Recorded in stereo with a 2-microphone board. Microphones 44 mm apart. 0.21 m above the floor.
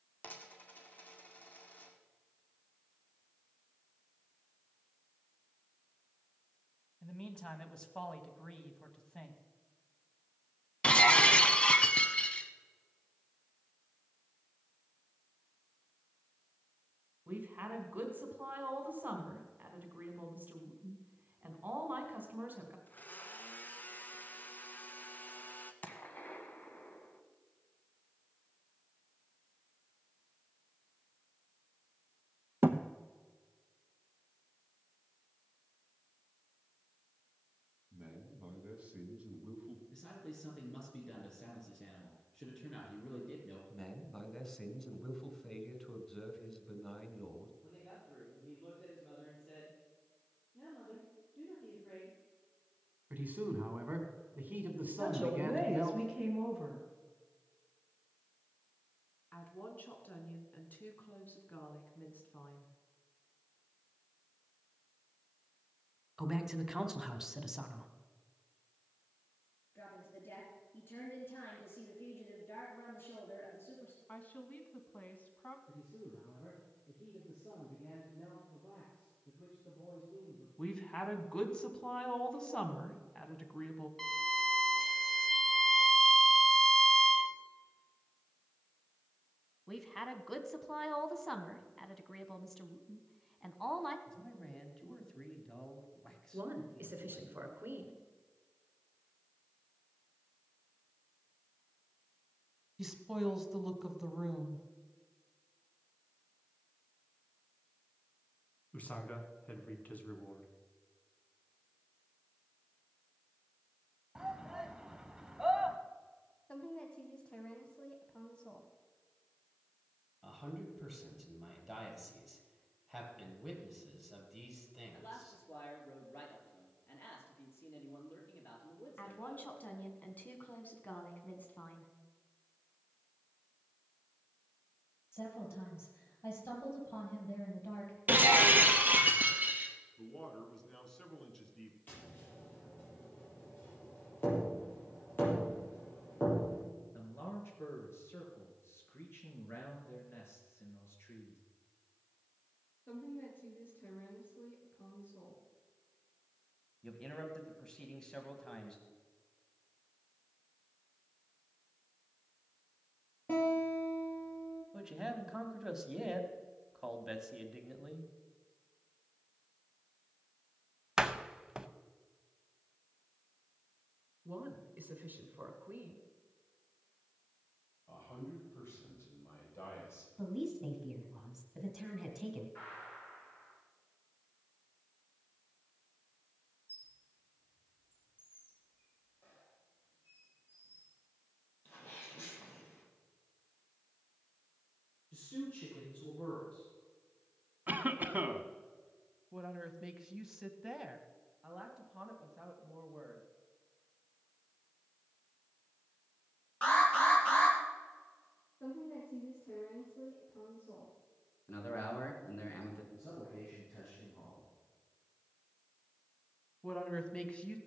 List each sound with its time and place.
0.2 s a dropped coin: 45° left (ahead or behind), 2 m
7.0 s a man speaking: 20° left (ahead or behind), 1.3 m
10.8 s breaking glass: 25° left (ahead or behind), 0.9 m
17.3 s a woman speaking: 45° right (ahead or behind), 1.7 m
22.9 s a blender: 45° left (ahead or behind), 0.8 m
25.8 s a gunshot: 45° left (ahead or behind), 1.3 m
32.6 s a thud: 60° right (ahead or behind), 0.8 m
37.9 s a man speaking: 25° right (ahead or behind), 1.8 m
39.9 s a man speaking: 10° left (ahead or behind), 6.5 m
43.7 s a man speaking: 10° left (ahead or behind), 1.7 m
47.6 s a man speaking: 15° left (ahead or behind), 5.5 m
53.1 s a man speaking: 45° right (ahead or behind), 2 m
55.0 s a woman speaking: 5° right (ahead or behind), 1.8 m
59.3 s a woman speaking: 40° left (ahead or behind), 2 m
66.2 s a man speaking: 10° right (ahead or behind), 1.4 m
69.8 s a woman speaking: 65° left (ahead or behind), 3.5 m
74.1 s a woman speaking: 40° left (ahead or behind), 1.7 m
75.7 s a man speaking: 30° left (ahead or behind), 4 m
80.6 s a woman speaking: 20° left (ahead or behind), 1.7 m
84.0 s a violin: 10° left (ahead or behind), 1.1 m
89.7 s a woman speaking: 5° left (ahead or behind), 1.3 m
94.1 s a man speaking: 15° left (ahead or behind), 1.8 m
96.3 s a woman speaking: 55° right (ahead or behind), 2 m
102.8 s a woman speaking: 5° right (ahead or behind), 1.5 m
108.7 s a man speaking: 35° left (ahead or behind), 2 m
114.2 s a shout: 15° right (ahead or behind), 1.6 m
116.5 s a woman speaking: 25° left (ahead or behind), 1.3 m
120.2 s a man speaking: centre (ahead or behind), 4.5 m
124.9 s a man speaking: 70° left (ahead or behind), 3.5 m
129.0 s a woman speaking: 40° left (ahead or behind), 2.5 m
135.1 s a woman speaking: 75° left (ahead or behind), 5 m
138.1 s breaking glass: 45° right (ahead or behind), 1.7 m
140.0 s a man speaking: 10° left (ahead or behind), 2.5 m
141.9 s tapping: 50° left (ahead or behind), 7 m
146.9 s a man speaking: 70° left (ahead or behind), 3.5 m
152.9 s a woman speaking: 50° left (ahead or behind), 4 m
156.8 s a man speaking: 15° left (ahead or behind), 1.4 m
163.3 s a guitar: 40° left (ahead or behind), 4 m
164.7 s a man speaking: 10° right (ahead or behind), 1.3 m
171.0 s a door slam: 15° right (ahead or behind), 0.7 m
174.2 s a woman speaking: 45° right (ahead or behind), 1.3 m
177.9 s a man speaking: 70° left (ahead or behind), 6 m
180.2 s a woman speaking: centre (ahead or behind), 1.6 m
182.6 s a gunshot: 55° left (ahead or behind), 7.5 m
186.7 s a squeak: 45° left (ahead or behind), 4.5 m
191.7 s a sneeze: 45° left (ahead or behind), 6.5 m
195.1 s a man speaking: 30° left (ahead or behind), 5.5 m
197.7 s a cough: 45° right (ahead or behind), 1.3 m
199.3 s a woman speaking: 10° right (ahead or behind), 1.1 m
201.4 s a woman speaking: 10° right (ahead or behind), 1.6 m
206.6 s an alarm: 30° left (ahead or behind), 4.5 m
208.6 s a woman speaking: 45° left (ahead or behind), 3.5 m
211.5 s a man speaking: 60° left (ahead or behind), 3.5 m
212.9 s a man speaking: 40° left (ahead or behind), 6 m
216.6 s a woman speaking: 25° left (ahead or behind), 1.5 m